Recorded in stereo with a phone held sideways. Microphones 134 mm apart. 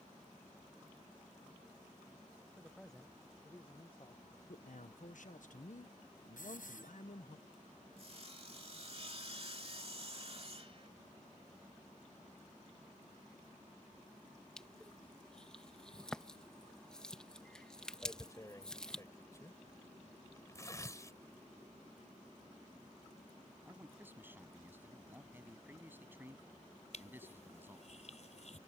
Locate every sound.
2.6 s a man speaking: 10° right (ahead or behind); by 4.4 s 45° left (ahead or behind)
4.5 s a man speaking: 70° left (ahead or behind)
6.4 s a hiss: 75° left (ahead or behind)
8.0 s sawing: 45° right (ahead or behind)
14.6 s crushing: 5° left (ahead or behind)
18.0 s tearing paper: 25° left (ahead or behind)
23.6 s a man speaking: 15° right (ahead or behind)
26.9 s crushing: 55° left (ahead or behind)